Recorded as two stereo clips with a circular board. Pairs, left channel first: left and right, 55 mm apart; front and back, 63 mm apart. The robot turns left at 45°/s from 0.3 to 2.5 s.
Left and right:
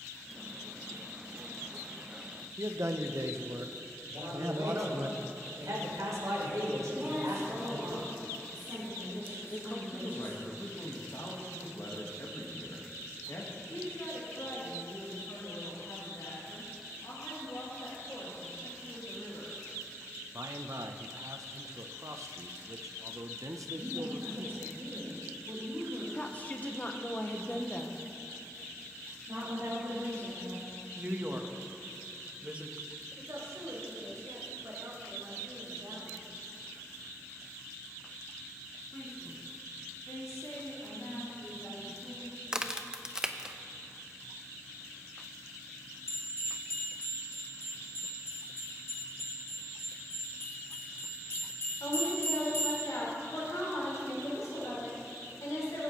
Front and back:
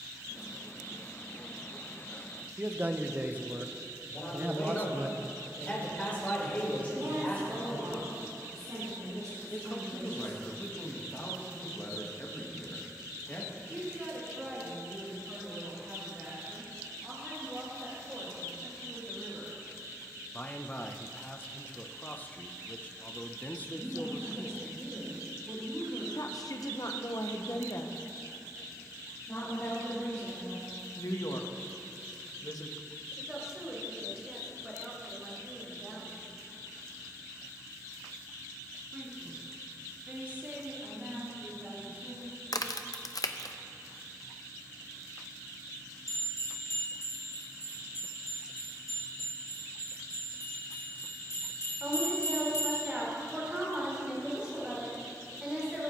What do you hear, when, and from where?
2.6 s a man speaking: 120° right, 0.9 m
4.1 s a man speaking: 70° right, 4 m
7.0 s a woman speaking: 160° right, 4 m
9.5 s a man speaking: 60° left, 1.6 m
13.6 s a woman speaking: 110° left, 2.5 m
20.3 s a man speaking: 65° right, 0.7 m
23.8 s a woman speaking: 140° right, 4 m
26.1 s a woman speaking: 25° left, 1.1 m
29.3 s a woman speaking: 70° right, 4.5 m
30.9 s a woman speaking: 25° right, 1.2 m
33.2 s a woman speaking: 95° right, 4 m
38.9 s a woman speaking: 115° left, 2.5 m
42.5 s a crack: 15° right, 0.6 m
46.1 s a bell: 40° left, 4 m
51.8 s a woman speaking: 105° left, 4.5 m